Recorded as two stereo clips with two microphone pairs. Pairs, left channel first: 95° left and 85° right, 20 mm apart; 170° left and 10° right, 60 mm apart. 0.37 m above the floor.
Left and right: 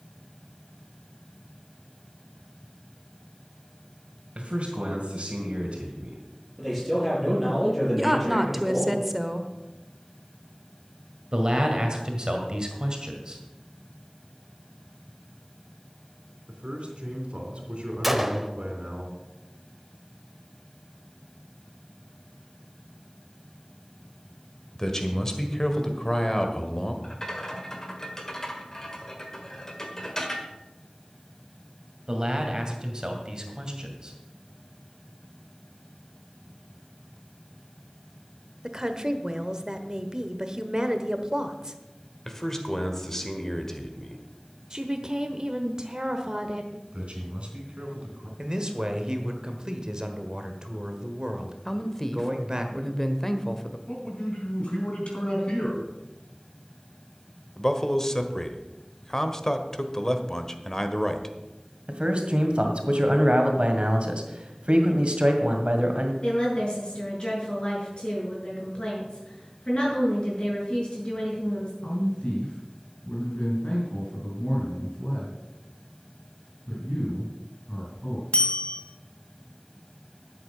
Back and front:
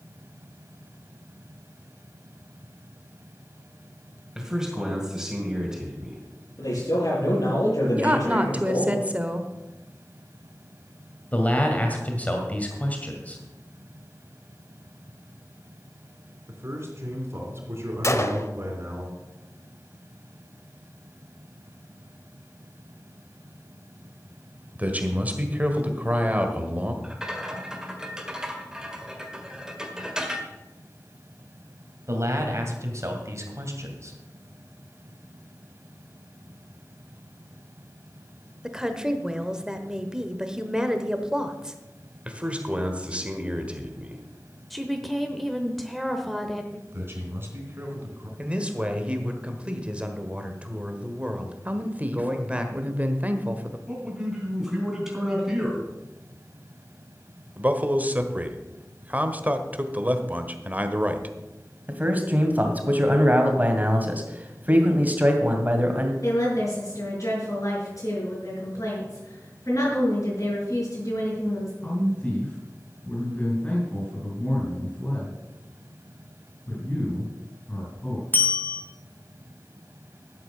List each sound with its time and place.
4.3 s a man speaking: 90° right, 2 m
6.6 s a man speaking: 175° left, 7.5 m
8.0 s a woman speaking: 15° right, 1.1 m
11.3 s a man speaking: 130° right, 2.0 m
16.5 s a man speaking: 50° right, 3.5 m
18.0 s a gunshot: 165° right, 0.8 m
24.8 s a man speaking: 40° left, 1.7 m
27.0 s a rattle: 60° left, 1.6 m
32.1 s a man speaking: 35° right, 2 m
38.6 s a woman speaking: 80° right, 1.1 m
42.2 s a man speaking: 40° left, 1.6 m
44.7 s a woman speaking: 100° right, 0.9 m
46.9 s a man speaking: 60° right, 3 m
48.4 s a man speaking: 65° right, 1.4 m
51.6 s a man speaking: 35° left, 1.0 m
53.9 s a man speaking: 70° left, 4 m
57.6 s a man speaking: 40° left, 1.0 m
61.9 s a man speaking: 70° right, 2 m
66.2 s a woman speaking: 140° left, 6.5 m
71.8 s a man speaking: 105° left, 5 m
78.3 s a bell: 110° left, 2.5 m